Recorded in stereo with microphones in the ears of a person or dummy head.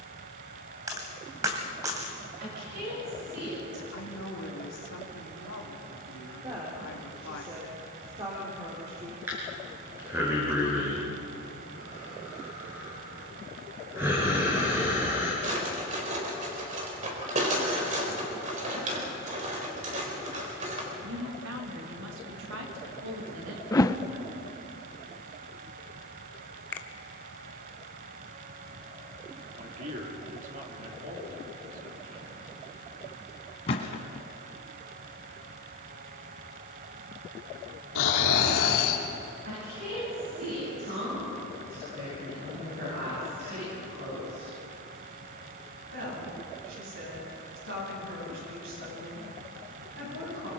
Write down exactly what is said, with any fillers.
I can't see it. I know when there's something wrong. "There," she What? said, stopping her retreat. Heavy breathing. When you found her, you must have tried to pull a minute. My dear, it's not my fault, said Jen. I can't see it, Tom, said Vivian, with her eyes tightly closed. "Belle," she said, stopping her retreat suddenly, "I work hard.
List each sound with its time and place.
0.9 s a dropped coin: 20° right (ahead or behind), 3 m
2.4 s a woman speaking: 55° right (ahead or behind), 7.5 m
3.9 s a woman speaking: 65° left (ahead or behind), 3 m
6.4 s a woman speaking: 30° right (ahead or behind), 4.5 m
9.3 s breathing: 10° right (ahead or behind), 6.5 m
15.4 s a drawer: 45° right (ahead or behind), 4.5 m
21.0 s a woman speaking: 70° right (ahead or behind), 3 m
23.7 s a whoosh: 20° left (ahead or behind), 0.8 m
26.7 s a finger snap: 10° left (ahead or behind), 0.9 m
29.5 s a man speaking: 45° right (ahead or behind), 3.5 m
33.7 s a thud: 35° left (ahead or behind), 1.7 m
38.0 s snoring: 80° left, 3.5 m
39.5 s a woman speaking: 50° right (ahead or behind), 9 m
45.9 s a woman speaking: 70° right (ahead or behind), 9 m